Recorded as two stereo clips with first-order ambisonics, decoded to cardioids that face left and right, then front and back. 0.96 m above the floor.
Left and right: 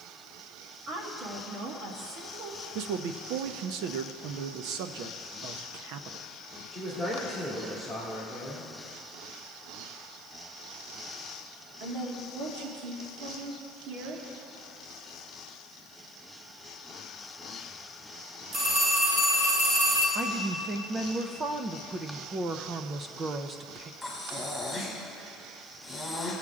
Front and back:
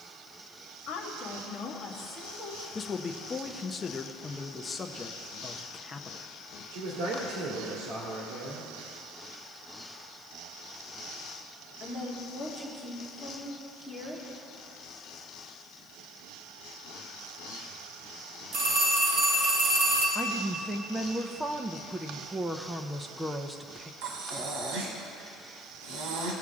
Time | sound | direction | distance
0.9 | a woman speaking | 35° right | 1.8 m
2.8 | a man speaking | 70° right | 0.6 m
6.7 | a man speaking | 155° right | 2.5 m
11.8 | a woman speaking | 80° right | 2 m
18.5 | a phone ringing | 140° right | 2.5 m
20.1 | a woman speaking | 105° right | 0.5 m
24.0 | breathing | 175° right | 2 m